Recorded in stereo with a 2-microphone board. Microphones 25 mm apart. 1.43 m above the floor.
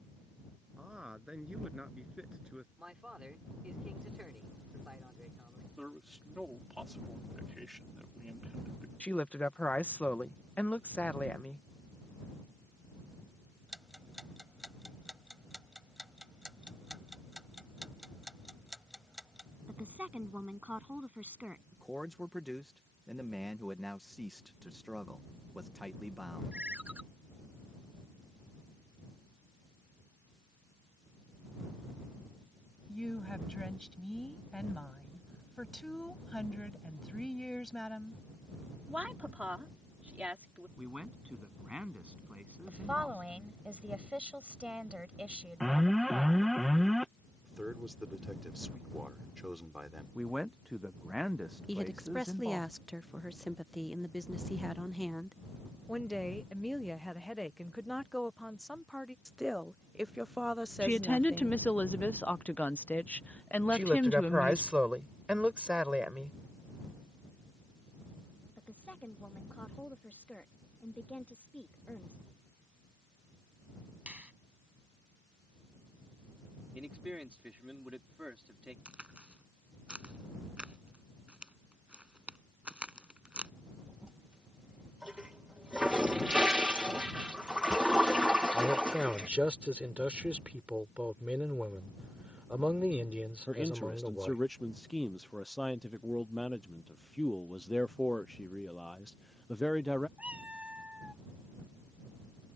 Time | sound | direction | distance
0.8 | a man speaking | 35° right (ahead or behind) | ?
2.8 | a man speaking | 40° right (ahead or behind) | ?
5.8 | a man speaking | 25° right (ahead or behind) | ?
9.0 | a man speaking | 65° left (ahead or behind) | ?
13.7 | ticking | 30° right (ahead or behind) | ?
19.7 | a woman speaking | 75° right (ahead or behind) | ?
21.7 | a man speaking | 10° right (ahead or behind) | ?
26.5 | a ringtone | 65° right (ahead or behind) | ?
32.9 | a woman speaking | 35° left (ahead or behind) | ?
38.9 | a woman speaking | 80° right | ?
40.8 | a man speaking | 55° right (ahead or behind) | ?
42.7 | a woman speaking | 55° right (ahead or behind) | ?
45.6 | an alarm | 5° left (ahead or behind) | ?
47.4 | a man speaking | 30° right (ahead or behind) | ?
50.1 | a man speaking | 20° right (ahead or behind) | ?
51.7 | a woman speaking | 5° right (ahead or behind) | ?
55.9 | a woman speaking | 5° left (ahead or behind) | ?
59.2 | a woman speaking | 25° right (ahead or behind) | ?
60.8 | a woman speaking | 80° left | ?
63.7 | a man speaking | 45° right (ahead or behind) | ?
68.6 | a woman speaking | 75° left (ahead or behind) | ?
74.1 | a finger snap | 65° right (ahead or behind) | ?
76.7 | a man speaking | 60° right (ahead or behind) | ?
78.8 | a crack | 45° right (ahead or behind) | ?
83.9 | a toilet flushing | 40° right (ahead or behind) | ?
88.5 | a man speaking | 60° right (ahead or behind) | ?
93.5 | a man speaking | 15° left (ahead or behind) | ?
100.2 | a cat meowing | 60° right (ahead or behind) | ?